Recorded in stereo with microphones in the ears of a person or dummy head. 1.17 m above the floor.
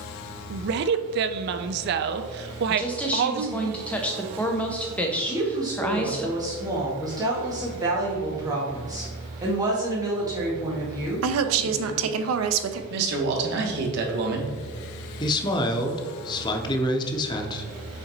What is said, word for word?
Read it then, mademoiselle. Why, just as she was going to touch the foremost fish, her eyes filled. Was small, was doubtless of valuable provenance, and was in a military point of view. I hope she has not taken Horace with her. Mister Walton, I hate that woman. He smiled, slightly raised his hat,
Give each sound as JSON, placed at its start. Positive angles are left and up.
{"t": 0.5, "sound": "a woman speaking", "side_deg": -55, "distance_m": 0.5}
{"t": 2.7, "sound": "a woman speaking", "side_deg": 5, "distance_m": 1.0}
{"t": 5.3, "sound": "a woman speaking", "side_deg": -20, "distance_m": 1.8}
{"t": 11.2, "sound": "a woman speaking", "side_deg": -75, "distance_m": 0.7}
{"t": 12.9, "sound": "a man speaking", "side_deg": -55, "distance_m": 1.4}
{"t": 15.2, "sound": "a man speaking", "side_deg": 20, "distance_m": 0.7}